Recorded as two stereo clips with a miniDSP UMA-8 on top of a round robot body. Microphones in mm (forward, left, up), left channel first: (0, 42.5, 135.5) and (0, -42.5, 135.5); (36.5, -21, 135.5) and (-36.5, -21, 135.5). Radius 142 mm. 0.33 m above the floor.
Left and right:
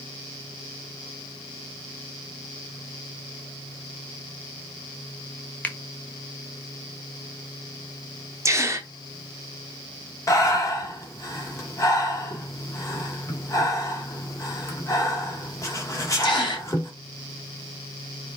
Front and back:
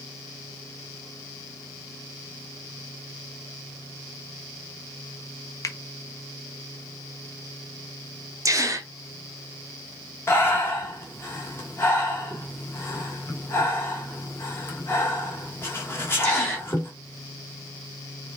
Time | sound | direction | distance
5.6 | a finger snap | 25° left | 1.1 m
8.4 | a gasp | 140° right | 1.1 m
10.3 | breathing | 50° left | 1.9 m
16.2 | a gasp | 60° left | 2.5 m